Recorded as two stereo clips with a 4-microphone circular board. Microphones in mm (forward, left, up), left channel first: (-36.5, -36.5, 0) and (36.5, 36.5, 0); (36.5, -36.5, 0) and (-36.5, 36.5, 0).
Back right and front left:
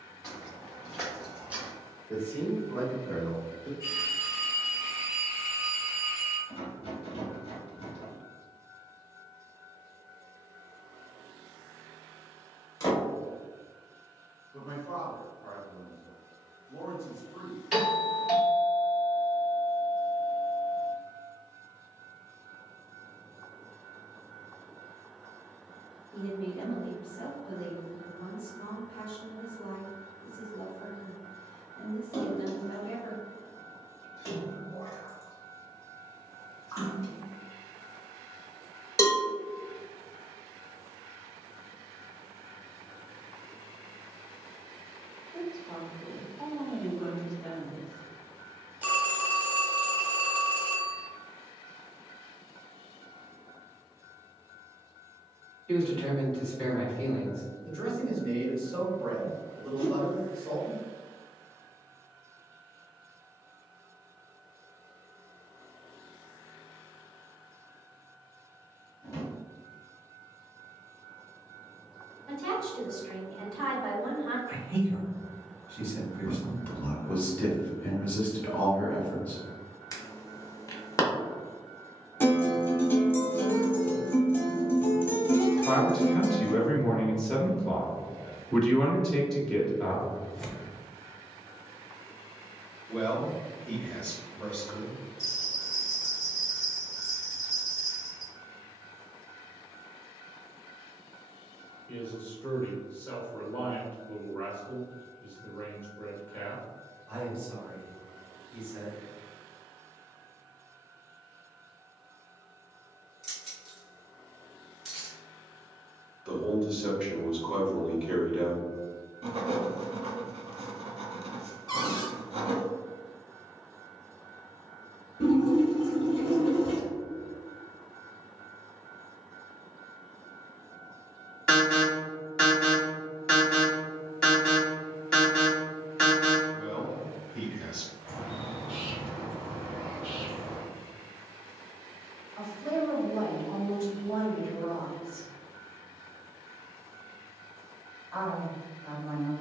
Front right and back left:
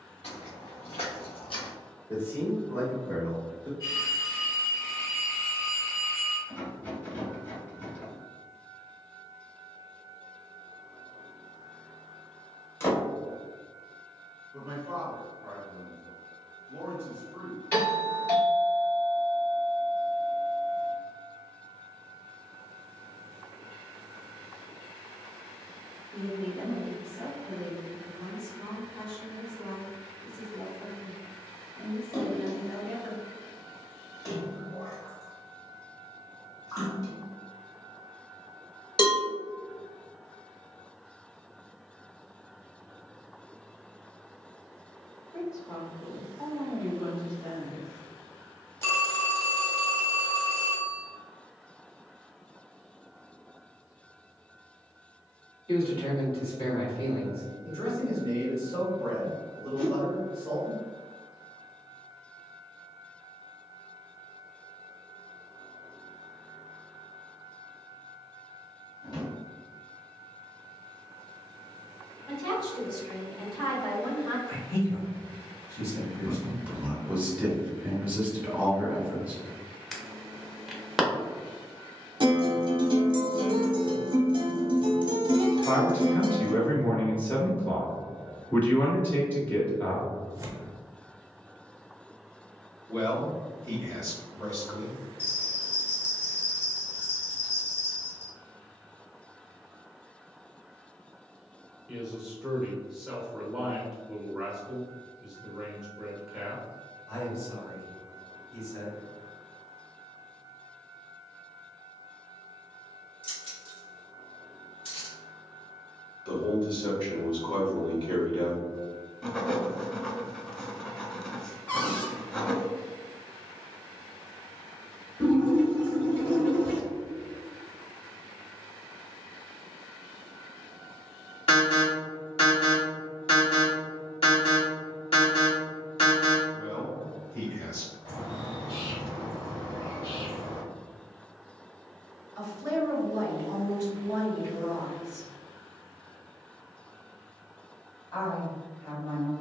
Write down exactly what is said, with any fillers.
It seemed like a kernel. The But my father, cried Lorenzo, Florence is free. He had made Emily himself believe that the one strong passion of his life was his love for her, and this made none without ever. It's possible. How long are you going to stand this? He was determined to spare my feelings. The dressing is made of soaked bread, a little butter, salt, and attached to the string and tied by one knot. I hate her, she said fiercely. The lock was stiff and resisted all her efforts. If I were to come to you every morning at seven o'clock, would you undertake to get up? Well, he asked brusquely. He is a sturdy, self-reliant little rascal, is the range-bred cat. I am sorry, he said. The whole deception was cleverly carried out. Well, he asked. A flare of light almost blinded her eyes. I am one of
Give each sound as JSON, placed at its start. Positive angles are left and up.
{"t": 0.2, "sound": "footsteps", "azimuth_deg": -50, "distance_m": 1.7}
{"t": 2.1, "sound": "a man speaking", "azimuth_deg": -85, "distance_m": 0.8}
{"t": 3.8, "sound": "a phone ringing", "azimuth_deg": -5, "distance_m": 1.4}
{"t": 6.5, "sound": "a rattle", "azimuth_deg": -115, "distance_m": 1.1}
{"t": 12.8, "sound": "a door slam", "azimuth_deg": -100, "distance_m": 0.8}
{"t": 14.5, "sound": "a man speaking", "azimuth_deg": -170, "distance_m": 1.3}
{"t": 17.7, "sound": "a doorbell", "azimuth_deg": -35, "distance_m": 1.8}
{"t": 26.1, "sound": "a woman speaking", "azimuth_deg": -125, "distance_m": 1.3}
{"t": 32.1, "sound": "a splash", "azimuth_deg": -90, "distance_m": 1.1}
{"t": 39.0, "sound": "a cowbell", "azimuth_deg": -80, "distance_m": 0.7}
{"t": 45.3, "sound": "a woman speaking", "azimuth_deg": -40, "distance_m": 1.0}
{"t": 48.8, "sound": "a phone ringing", "azimuth_deg": -10, "distance_m": 0.7}
{"t": 55.7, "sound": "a man speaking", "azimuth_deg": -55, "distance_m": 1.9}
{"t": 57.6, "sound": "a man speaking", "azimuth_deg": -60, "distance_m": 1.5}
{"t": 59.8, "sound": "a whoosh", "azimuth_deg": -125, "distance_m": 1.4}
{"t": 69.0, "sound": "a drawer", "azimuth_deg": -75, "distance_m": 1.4}
{"t": 72.3, "sound": "a woman speaking", "azimuth_deg": -50, "distance_m": 1.7}
{"t": 74.5, "sound": "a man speaking", "azimuth_deg": -10, "distance_m": 1.4}
{"t": 76.2, "sound": "a man speaking", "azimuth_deg": -175, "distance_m": 0.8}
{"t": 79.9, "sound": "an alarm", "azimuth_deg": -130, "distance_m": 0.6}
{"t": 82.2, "sound": "a guitar", "azimuth_deg": 160, "distance_m": 0.6}
{"t": 85.6, "sound": "a man speaking", "azimuth_deg": -60, "distance_m": 0.8}
{"t": 90.3, "sound": "tearing paper", "azimuth_deg": 145, "distance_m": 0.5}
{"t": 92.9, "sound": "a man speaking", "azimuth_deg": -75, "distance_m": 1.5}
{"t": 95.2, "sound": "a bell", "azimuth_deg": -105, "distance_m": 1.6}
{"t": 101.9, "sound": "a man speaking", "azimuth_deg": -150, "distance_m": 0.8}
{"t": 107.1, "sound": "a man speaking", "azimuth_deg": -10, "distance_m": 1.2}
{"t": 113.2, "sound": "keys jangling", "azimuth_deg": -45, "distance_m": 1.5}
{"t": 116.2, "sound": "a man speaking", "azimuth_deg": -35, "distance_m": 1.1}
{"t": 119.2, "sound": "writing", "azimuth_deg": 35, "distance_m": 0.5}
{"t": 121.7, "sound": "a cupboard door", "azimuth_deg": -115, "distance_m": 0.8}
{"t": 125.2, "sound": "a splash", "azimuth_deg": -120, "distance_m": 1.0}
{"t": 131.5, "sound": "an alarm", "azimuth_deg": -55, "distance_m": 1.5}
{"t": 136.5, "sound": "a man speaking", "azimuth_deg": -30, "distance_m": 0.9}
{"t": 138.1, "sound": "a bird", "azimuth_deg": -35, "distance_m": 1.4}
{"t": 142.3, "sound": "a woman speaking", "azimuth_deg": -90, "distance_m": 1.8}
{"t": 148.1, "sound": "a woman speaking", "azimuth_deg": -25, "distance_m": 1.6}